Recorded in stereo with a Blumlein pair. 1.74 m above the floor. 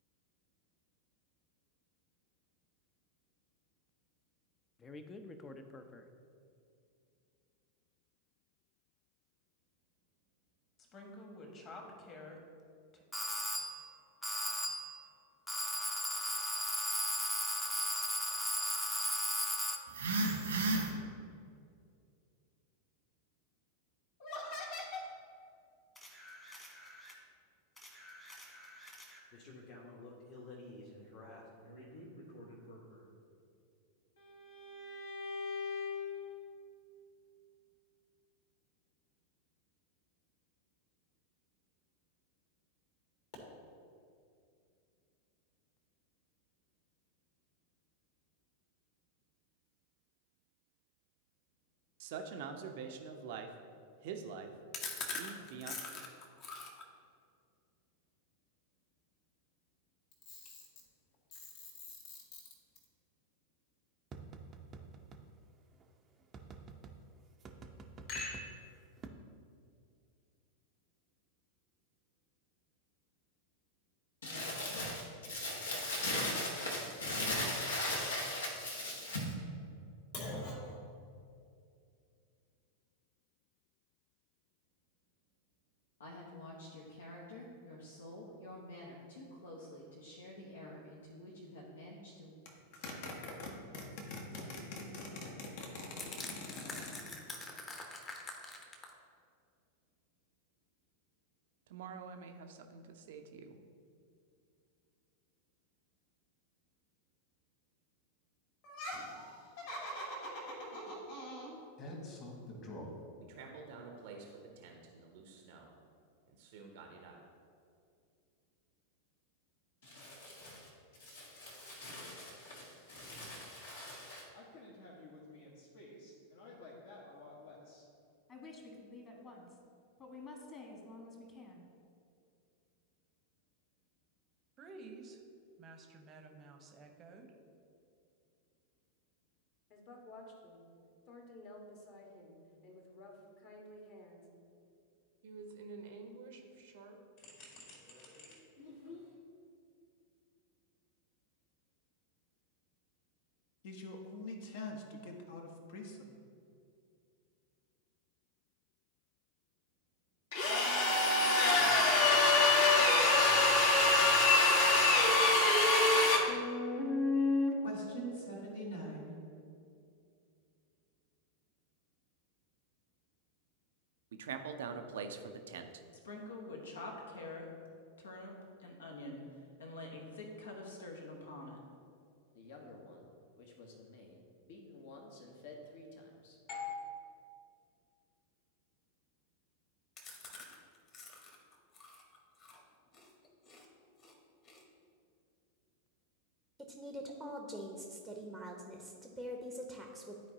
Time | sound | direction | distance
4.8 | a man speaking | 20° left | 0.6 m
10.8 | a woman speaking | 30° left | 1.5 m
13.1 | a doorbell | 5° left | 0.7 m
19.9 | a phone buzzing | 70° right | 1.1 m
24.2 | laughter | 45° left | 1.6 m
25.9 | a camera shutter | 10° left | 1.3 m
29.3 | a man speaking | 40° left | 1.4 m
31.6 | a man speaking | 70° left | 1.3 m
34.2 | a violin | 65° left | 1.6 m
43.3 | a pop | 50° left | 2 m
52.0 | a man speaking | 50° right | 0.6 m
54.7 | chewing | 35° left | 1.0 m
60.1 | a camera shutter | 45° left | 2 m
64.1 | tapping | 25° right | 0.6 m
68.1 | a rattle | 45° left | 1.8 m
74.2 | crumpling | 70° left | 1.3 m
80.1 | a clunk | 50° left | 2 m
86.0 | a woman speaking | 70° left | 1.2 m
92.5 | a zipper | 50° left | 1.1 m
96.0 | crushing | 20° left | 1.0 m
101.7 | a woman speaking | 55° right | 0.6 m
108.6 | laughter | 45° left | 2.5 m
111.8 | a man speaking | 35° left | 1.9 m
113.2 | a man speaking | 50° right | 0.7 m
119.8 | crumpling | 60° left | 2.0 m
124.3 | a woman speaking | 55° left | 1.3 m
128.3 | a woman speaking | 25° left | 1.7 m
134.6 | a woman speaking | 30° right | 0.9 m
139.7 | a woman speaking | 45° left | 1.6 m
145.2 | a woman speaking | 55° right | 0.8 m
147.2 | a bell | 45° left | 2 m
148.6 | a child speaking | 65° left | 2.5 m
153.6 | a man speaking | 55° left | 1.0 m
160.3 | a drill | 60° left | 1.6 m
166.3 | a flute | 30° left | 1.0 m
167.6 | a woman speaking | 70° left | 2.5 m
174.1 | a man speaking | 60° right | 0.5 m
175.9 | a woman speaking | 70° left | 1.2 m
182.3 | a man speaking | 55° left | 1.2 m
186.5 | a doorbell | 45° left | 1.8 m
190.0 | chewing | 30° left | 1.5 m
196.6 | a woman speaking | straight ahead | 0.8 m